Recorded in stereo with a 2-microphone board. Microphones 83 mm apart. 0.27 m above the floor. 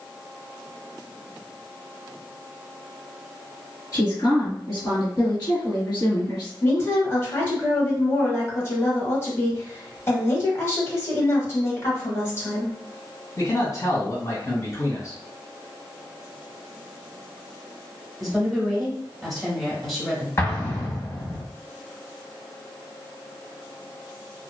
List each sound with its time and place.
3.9 s a woman speaking: 40° left (ahead or behind), 1.5 m
6.6 s a woman speaking: 30° left (ahead or behind), 1.1 m
13.4 s a man speaking: 40° left (ahead or behind), 2.0 m
18.2 s a woman speaking: centre (ahead or behind), 1.3 m
20.4 s an explosion: 35° left (ahead or behind), 0.6 m